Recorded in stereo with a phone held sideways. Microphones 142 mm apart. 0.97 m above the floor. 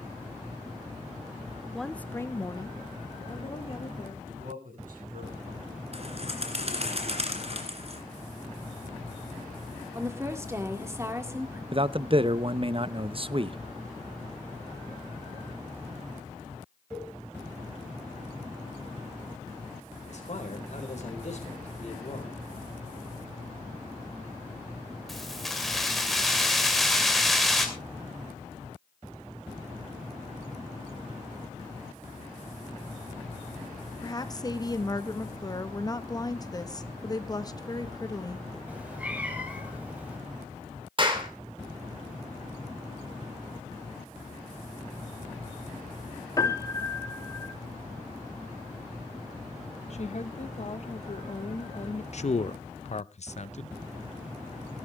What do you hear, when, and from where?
1.7 s a woman speaking: centre (ahead or behind), 0.7 m; by 4.2 s 40° left (ahead or behind), 1.6 m
4.3 s a man speaking: 80° right, 6.5 m
5.9 s a bird: 45° right (ahead or behind), 2.5 m
9.9 s a woman speaking: 20° right (ahead or behind), 2 m
11.7 s a man speaking: 40° right (ahead or behind), 0.5 m
16.9 s a cowbell: 5° left (ahead or behind), 6.5 m
20.1 s a man speaking: 55° left (ahead or behind), 4.5 m
25.1 s keys jangling: centre (ahead or behind), 3 m
34.0 s a woman speaking: 25° left (ahead or behind), 1.1 m
38.7 s a cat meowing: 10° right (ahead or behind), 2.5 m
41.0 s a clap: 35° right (ahead or behind), 3 m
46.4 s a piano: 25° left (ahead or behind), 2.5 m
49.9 s a woman speaking: 55° left (ahead or behind), 1.2 m
52.1 s a man speaking: 55° left (ahead or behind), 0.6 m